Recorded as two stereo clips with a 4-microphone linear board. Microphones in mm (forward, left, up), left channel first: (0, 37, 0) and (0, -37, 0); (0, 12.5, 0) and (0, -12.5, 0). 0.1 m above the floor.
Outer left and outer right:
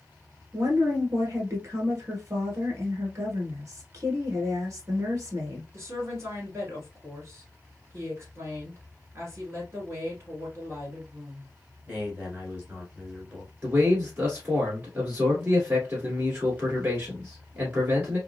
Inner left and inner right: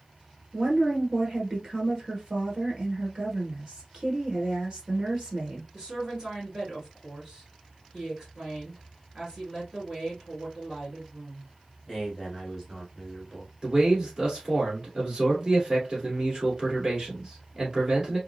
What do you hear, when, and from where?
0.5 s a woman speaking: 40° right (ahead or behind), 1.6 m
5.7 s a woman speaking: 40° right (ahead or behind), 1.7 m
11.9 s a man speaking: 20° right (ahead or behind), 1.6 m
13.6 s a man speaking: 25° right (ahead or behind), 1.4 m